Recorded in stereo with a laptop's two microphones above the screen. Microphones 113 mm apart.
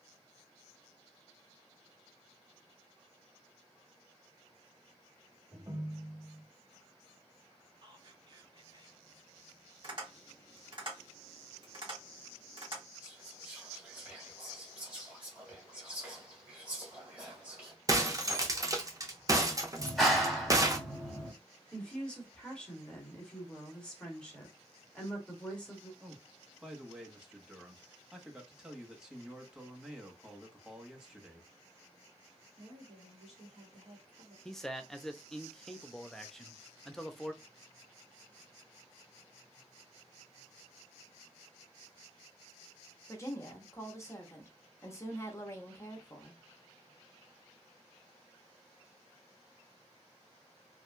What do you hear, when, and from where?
5.5 s a ringtone: 25° right (ahead or behind), 1.1 m
7.8 s whispering: 40° right (ahead or behind), 0.8 m
9.8 s tapping: 40° right (ahead or behind), 1.7 m
13.0 s whispering: 10° right (ahead or behind), 1.5 m
17.9 s breaking glass: 30° right (ahead or behind), 0.8 m
19.8 s a clap: centre (ahead or behind), 0.7 m
21.7 s a woman speaking: 10° left (ahead or behind), 1.0 m
26.0 s a man speaking: 5° right (ahead or behind), 1.0 m
32.6 s a woman speaking: 65° right (ahead or behind), 1.4 m
34.5 s a man speaking: 5° left (ahead or behind), 0.5 m
43.1 s a woman speaking: 25° left (ahead or behind), 0.7 m